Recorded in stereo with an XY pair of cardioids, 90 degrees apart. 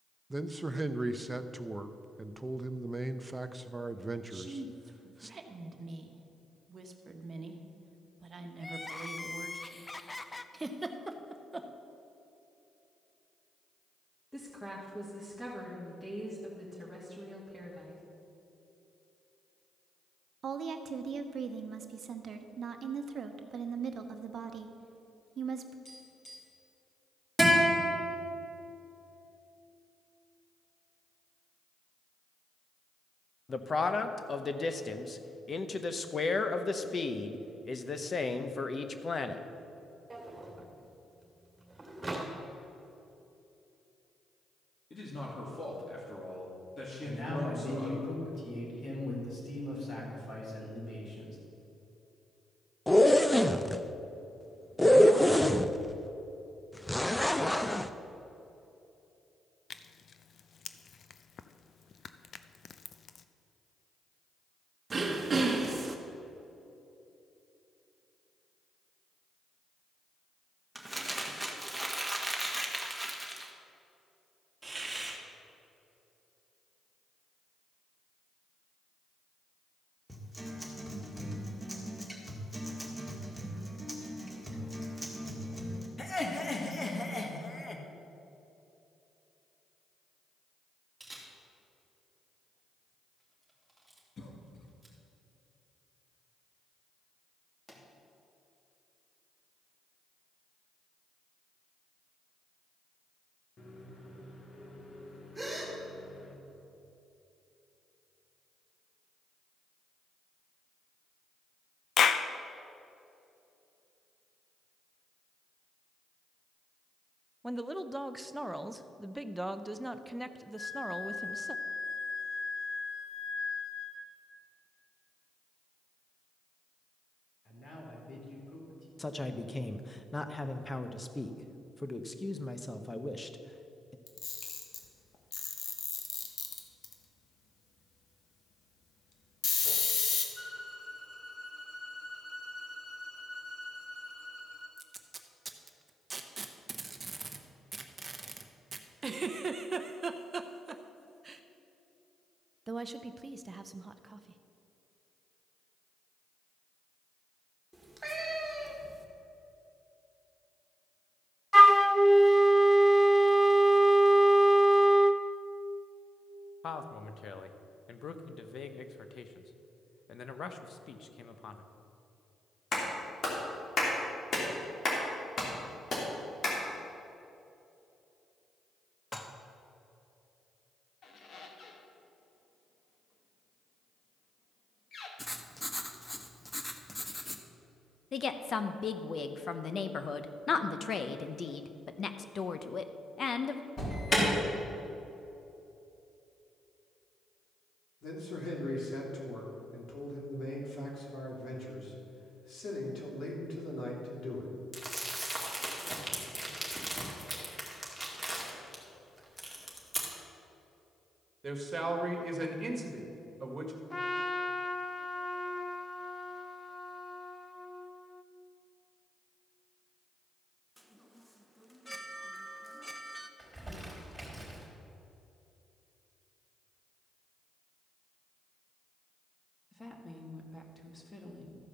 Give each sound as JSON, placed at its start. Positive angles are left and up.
{"t": 0.3, "sound": "a man speaking", "azimuth_deg": -15, "distance_m": 0.7}
{"t": 4.3, "sound": "a woman speaking", "azimuth_deg": -45, "distance_m": 1.2}
{"t": 8.6, "sound": "crying", "azimuth_deg": 20, "distance_m": 0.6}
{"t": 10.5, "sound": "a giggle", "azimuth_deg": -20, "distance_m": 0.8}
{"t": 14.3, "sound": "a woman speaking", "azimuth_deg": 5, "distance_m": 2.5}
{"t": 20.4, "sound": "a woman speaking", "azimuth_deg": -60, "distance_m": 0.9}
{"t": 25.9, "sound": "tapping", "azimuth_deg": 55, "distance_m": 4.0}
{"t": 27.4, "sound": "a guitar", "azimuth_deg": -5, "distance_m": 3.0}
{"t": 33.5, "sound": "a man speaking", "azimuth_deg": 40, "distance_m": 0.9}
{"t": 40.1, "sound": "a drawer", "azimuth_deg": -25, "distance_m": 2.5}
{"t": 44.9, "sound": "a man speaking", "azimuth_deg": 40, "distance_m": 2.5}
{"t": 47.0, "sound": "a man speaking", "azimuth_deg": 50, "distance_m": 4.0}
{"t": 52.9, "sound": "a zipper", "azimuth_deg": 10, "distance_m": 0.5}
{"t": 59.7, "sound": "tearing paper", "azimuth_deg": 55, "distance_m": 0.5}
{"t": 64.9, "sound": "throat clearing", "azimuth_deg": -35, "distance_m": 1.3}
{"t": 70.8, "sound": "crumpling", "azimuth_deg": -5, "distance_m": 1.5}
{"t": 74.6, "sound": "a hiss", "azimuth_deg": -15, "distance_m": 1.7}
{"t": 80.1, "sound": "a guitar", "azimuth_deg": -5, "distance_m": 1.9}
{"t": 86.0, "sound": "laughter", "azimuth_deg": 30, "distance_m": 1.8}
{"t": 91.0, "sound": "a camera shutter", "azimuth_deg": -5, "distance_m": 3.0}
{"t": 94.2, "sound": "a cough", "azimuth_deg": 50, "distance_m": 2.0}
{"t": 97.7, "sound": "a pop", "azimuth_deg": 30, "distance_m": 3.0}
{"t": 103.6, "sound": "a microwave", "azimuth_deg": 50, "distance_m": 1.9}
{"t": 105.3, "sound": "a gasp", "azimuth_deg": -10, "distance_m": 3.5}
{"t": 112.0, "sound": "a clap", "azimuth_deg": 60, "distance_m": 0.6}
{"t": 117.4, "sound": "a woman speaking", "azimuth_deg": -10, "distance_m": 0.6}
{"t": 120.5, "sound": "a flute", "azimuth_deg": 45, "distance_m": 2.0}
{"t": 127.5, "sound": "a man speaking", "azimuth_deg": 60, "distance_m": 3.5}
{"t": 129.0, "sound": "a man speaking", "azimuth_deg": 15, "distance_m": 0.8}
{"t": 134.1, "sound": "a camera shutter", "azimuth_deg": 65, "distance_m": 1.3}
{"t": 140.3, "sound": "a violin", "azimuth_deg": 30, "distance_m": 3.5}
{"t": 144.8, "sound": "tape being pulled", "azimuth_deg": -30, "distance_m": 0.9}
{"t": 149.0, "sound": "a giggle", "azimuth_deg": -40, "distance_m": 0.7}
{"t": 152.7, "sound": "a woman speaking", "azimuth_deg": -30, "distance_m": 0.7}
{"t": 157.7, "sound": "a cat meowing", "azimuth_deg": -10, "distance_m": 1.6}
{"t": 161.5, "sound": "a flute", "azimuth_deg": -5, "distance_m": 0.6}
{"t": 166.6, "sound": "a man speaking", "azimuth_deg": 60, "distance_m": 0.9}
{"t": 172.7, "sound": "a clap", "azimuth_deg": 50, "distance_m": 3.0}
{"t": 179.1, "sound": "dishes clattering", "azimuth_deg": 20, "distance_m": 1.2}
{"t": 181.0, "sound": "a squeak", "azimuth_deg": 60, "distance_m": 1.3}
{"t": 185.2, "sound": "writing", "azimuth_deg": 10, "distance_m": 1.0}
{"t": 188.1, "sound": "a woman speaking", "azimuth_deg": 50, "distance_m": 0.8}
{"t": 193.8, "sound": "an alarm", "azimuth_deg": 40, "distance_m": 4.0}
{"t": 198.0, "sound": "a man speaking", "azimuth_deg": 60, "distance_m": 3.0}
{"t": 204.7, "sound": "crumpling", "azimuth_deg": 0, "distance_m": 2.0}
{"t": 211.4, "sound": "a man speaking", "azimuth_deg": -35, "distance_m": 1.8}
{"t": 213.9, "sound": "a trumpet", "azimuth_deg": 15, "distance_m": 0.6}
{"t": 220.8, "sound": "a chime", "azimuth_deg": 0, "distance_m": 0.9}
{"t": 223.4, "sound": "crumpling", "azimuth_deg": -10, "distance_m": 3.5}
{"t": 229.7, "sound": "a woman speaking", "azimuth_deg": 20, "distance_m": 2.0}